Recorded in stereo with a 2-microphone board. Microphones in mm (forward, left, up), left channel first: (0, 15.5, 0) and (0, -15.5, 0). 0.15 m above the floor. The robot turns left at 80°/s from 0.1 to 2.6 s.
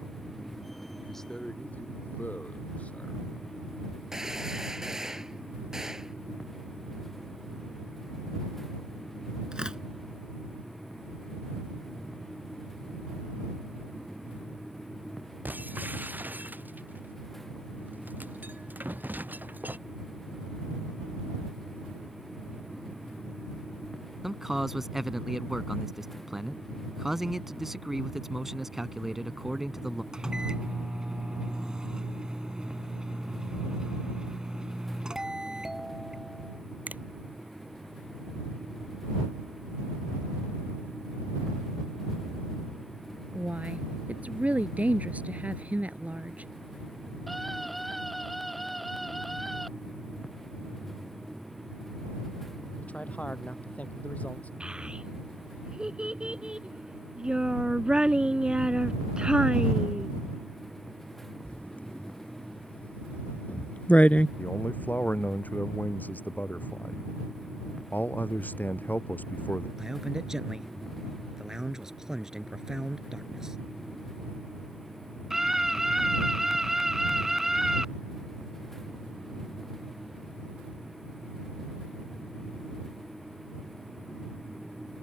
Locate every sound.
1.1 s a man speaking: 175° left; by 3.2 s 55° left
4.1 s a gunshot: 15° right (ahead or behind)
9.5 s tearing paper: 30° right (ahead or behind)
15.4 s breaking glass: 90° right
24.2 s a man speaking: 10° right (ahead or behind)
30.1 s a microwave: 30° right (ahead or behind)
35.1 s a doorbell: 10° right (ahead or behind)
36.9 s a finger snap: 75° right (ahead or behind)
43.4 s a woman speaking: 55° right (ahead or behind)
47.3 s a scream: 5° left (ahead or behind)
52.8 s a man speaking: 55° left (ahead or behind)
54.6 s a child speaking: 35° right (ahead or behind)
61.5 s writing: 55° left (ahead or behind)
64.4 s a man speaking: 75° left (ahead or behind)
69.8 s a man speaking: 20° right (ahead or behind)
75.3 s a scream: 15° right (ahead or behind)